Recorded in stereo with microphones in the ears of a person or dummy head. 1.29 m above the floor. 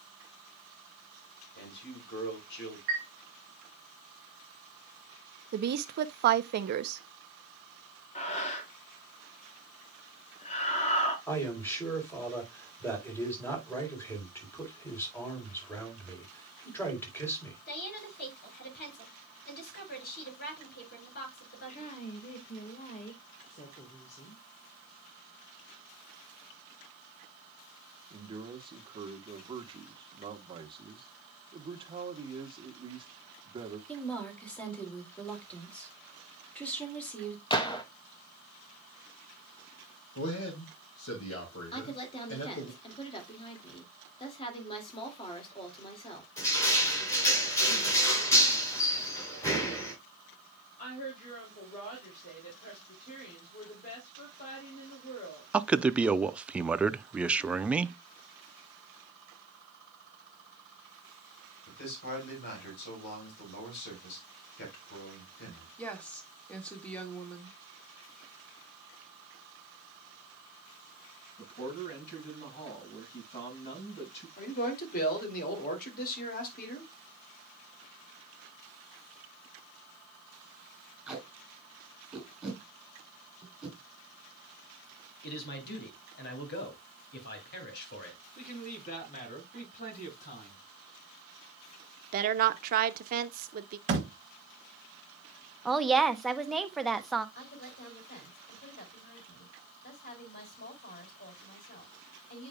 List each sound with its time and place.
1.6 s a man speaking: 60° left (ahead or behind), 4 m
2.9 s a chime: 55° right (ahead or behind), 1.5 m
5.5 s a woman speaking: 55° right (ahead or behind), 0.7 m
8.2 s breathing: 35° left (ahead or behind), 1.2 m
11.3 s a man speaking: 15° left (ahead or behind), 3.5 m
17.7 s a woman speaking: 55° left (ahead or behind), 5.5 m
21.7 s a woman speaking: 40° left (ahead or behind), 1.7 m
28.1 s a man speaking: 25° right (ahead or behind), 1.2 m
33.9 s a woman speaking: 10° left (ahead or behind), 2.5 m
37.5 s a gunshot: 20° left (ahead or behind), 0.9 m
40.1 s a man speaking: 70° left (ahead or behind), 2.5 m
41.7 s a woman speaking: 30° left (ahead or behind), 2.5 m
46.4 s crushing: 15° left (ahead or behind), 5.5 m
50.8 s a woman speaking: 45° left (ahead or behind), 3 m
55.5 s a man speaking: 5° right (ahead or behind), 0.5 m
61.7 s a man speaking: 60° left (ahead or behind), 4 m
65.8 s a woman speaking: 5° left (ahead or behind), 1.9 m
71.4 s a man speaking: 35° left (ahead or behind), 6.5 m
74.4 s a man speaking: 50° left (ahead or behind), 2.5 m
81.1 s tape being pulled: 5° right (ahead or behind), 3.5 m
85.2 s a man speaking: 55° left (ahead or behind), 3 m
88.3 s a man speaking: 45° left (ahead or behind), 6.5 m
92.1 s a woman speaking: 50° right (ahead or behind), 0.8 m
93.9 s a thud: 35° right (ahead or behind), 1.4 m
95.7 s a woman speaking: centre (ahead or behind), 0.8 m
97.3 s a woman speaking: 55° left (ahead or behind), 3.5 m